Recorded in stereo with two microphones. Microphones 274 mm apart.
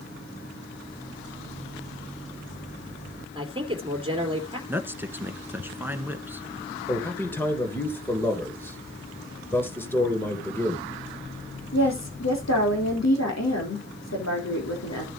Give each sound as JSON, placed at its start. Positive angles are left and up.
{"t": 3.4, "sound": "a man speaking", "side_deg": -20, "distance_m": 3.0}
{"t": 4.7, "sound": "a man speaking", "side_deg": -10, "distance_m": 1.2}
{"t": 6.9, "sound": "a man speaking", "side_deg": 10, "distance_m": 2.5}
{"t": 11.7, "sound": "a woman speaking", "side_deg": 75, "distance_m": 4.5}